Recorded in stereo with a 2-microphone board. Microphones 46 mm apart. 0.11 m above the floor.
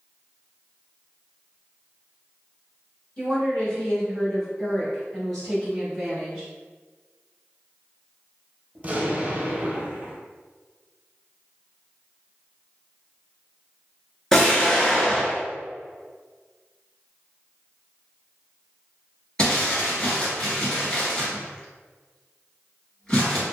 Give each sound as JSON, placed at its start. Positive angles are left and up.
{"t": 3.2, "sound": "a woman speaking", "side_deg": 20, "distance_m": 1.7}
{"t": 8.8, "sound": "an explosion", "side_deg": -30, "distance_m": 0.9}
{"t": 14.3, "sound": "an explosion", "side_deg": 10, "distance_m": 1.1}
{"t": 19.4, "sound": "crumpling", "side_deg": 15, "distance_m": 2.0}